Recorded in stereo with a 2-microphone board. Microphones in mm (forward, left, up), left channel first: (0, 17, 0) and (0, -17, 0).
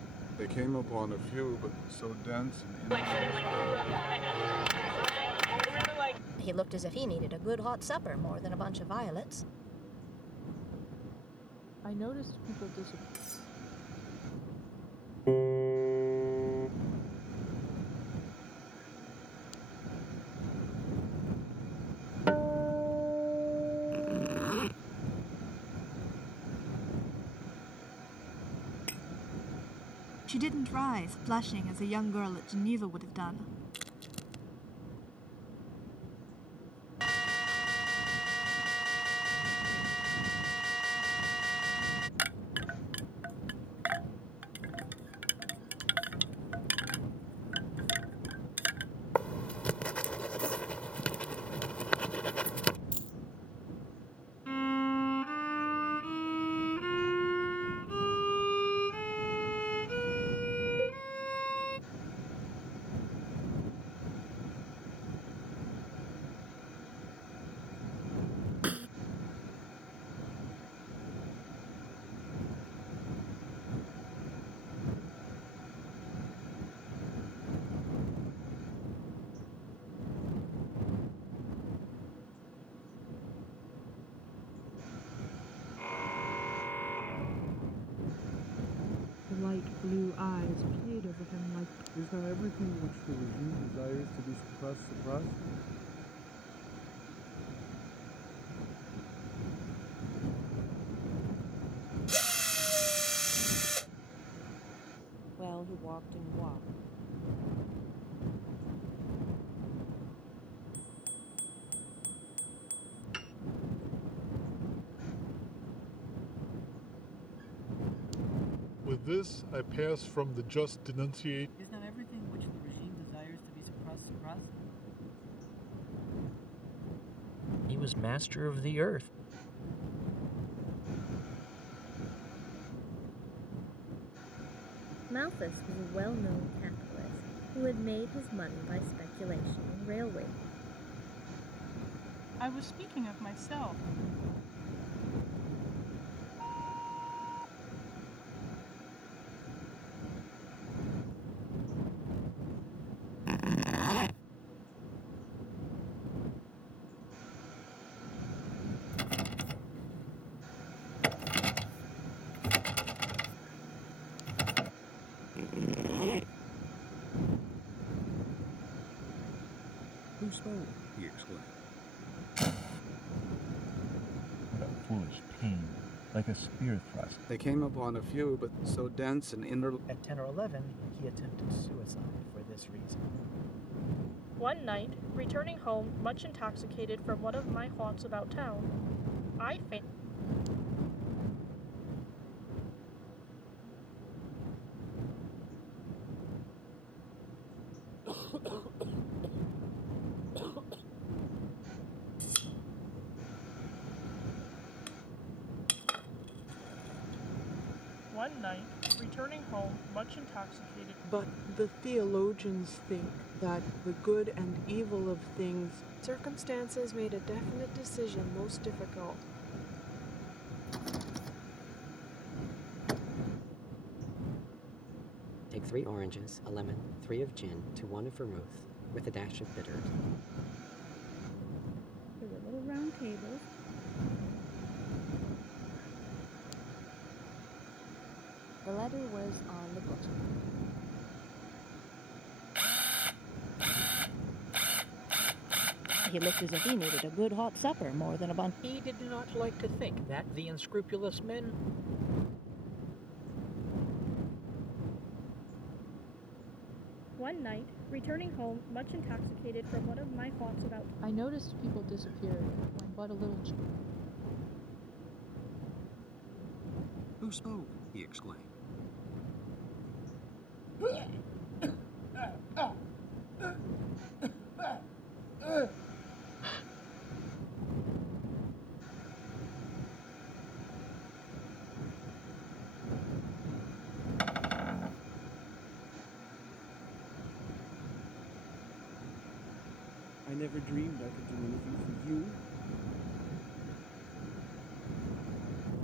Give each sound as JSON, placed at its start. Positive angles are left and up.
{"t": 0.4, "sound": "a man speaking", "side_deg": -25}
{"t": 2.9, "sound": "a clap", "side_deg": -30}
{"t": 6.4, "sound": "a woman speaking", "side_deg": 0}
{"t": 11.8, "sound": "a woman speaking", "side_deg": 45}
{"t": 13.2, "sound": "cutlery clinking", "side_deg": -15}
{"t": 15.3, "sound": "a piano", "side_deg": 70}
{"t": 22.3, "sound": "a guitar", "side_deg": -50}
{"t": 23.9, "sound": "a zipper", "side_deg": 55}
{"t": 28.9, "sound": "breaking glass", "side_deg": 70}
{"t": 30.3, "sound": "a woman speaking", "side_deg": 10}
{"t": 33.7, "sound": "a crack", "side_deg": 15}
{"t": 37.0, "sound": "an alarm", "side_deg": -20}
{"t": 42.2, "sound": "a chime", "side_deg": -70}
{"t": 49.1, "sound": "writing", "side_deg": 40}
{"t": 52.9, "sound": "a dropped coin", "side_deg": 30}
{"t": 54.5, "sound": "a violin", "side_deg": 45}
{"t": 60.8, "sound": "a cowbell", "side_deg": -40}
{"t": 68.6, "sound": "a snare drum", "side_deg": -55}
{"t": 85.8, "sound": "a car horn", "side_deg": 80}
{"t": 89.3, "sound": "a woman speaking", "side_deg": -45}
{"t": 92.0, "sound": "a man speaking", "side_deg": 80}
{"t": 102.1, "sound": "a drill", "side_deg": 10}
{"t": 105.4, "sound": "a woman speaking", "side_deg": 70}
{"t": 110.7, "sound": "a bicycle bell", "side_deg": 55}
{"t": 113.1, "sound": "a piano", "side_deg": -25}
{"t": 118.8, "sound": "a man speaking", "side_deg": 20}
{"t": 121.6, "sound": "a man speaking", "side_deg": 65}
{"t": 127.7, "sound": "a man speaking", "side_deg": 50}
{"t": 135.1, "sound": "a woman speaking", "side_deg": -80}
{"t": 142.4, "sound": "a woman speaking", "side_deg": -10}
{"t": 146.4, "sound": "a flute", "side_deg": -35}
{"t": 153.3, "sound": "a zipper", "side_deg": 55}
{"t": 158.9, "sound": "a rattle", "side_deg": 50}
{"t": 165.3, "sound": "a zipper", "side_deg": -85}
{"t": 170.2, "sound": "a man speaking", "side_deg": -80}
{"t": 172.4, "sound": "a camera shutter", "side_deg": 20}
{"t": 174.5, "sound": "a man speaking", "side_deg": -65}
{"t": 177.3, "sound": "a man speaking", "side_deg": 0}
{"t": 179.9, "sound": "a man speaking", "side_deg": 45}
{"t": 184.4, "sound": "a woman speaking", "side_deg": 15}
{"t": 198.1, "sound": "a cough", "side_deg": -70}
{"t": 202.2, "sound": "a pop", "side_deg": 50}
{"t": 208.1, "sound": "a woman speaking", "side_deg": 15}
{"t": 211.0, "sound": "a woman speaking", "side_deg": 20}
{"t": 216.0, "sound": "a woman speaking", "side_deg": -5}
{"t": 220.7, "sound": "a rattle", "side_deg": 10}
{"t": 225.5, "sound": "a man speaking", "side_deg": 25}
{"t": 232.2, "sound": "a woman speaking", "side_deg": -75}
{"t": 238.7, "sound": "a woman speaking", "side_deg": -45}
{"t": 242.6, "sound": "a drill", "side_deg": -55}
{"t": 246.1, "sound": "a woman speaking", "side_deg": 45}
{"t": 248.6, "sound": "a man speaking", "side_deg": -40}
{"t": 257.2, "sound": "a woman speaking", "side_deg": 75}
{"t": 261.0, "sound": "a woman speaking", "side_deg": -30}
{"t": 267.2, "sound": "a man speaking", "side_deg": 20}
{"t": 270.8, "sound": "a shout", "side_deg": 60}
{"t": 276.4, "sound": "a gasp", "side_deg": 50}
{"t": 284.2, "sound": "a cupboard door", "side_deg": 45}
{"t": 290.3, "sound": "a woman speaking", "side_deg": 85}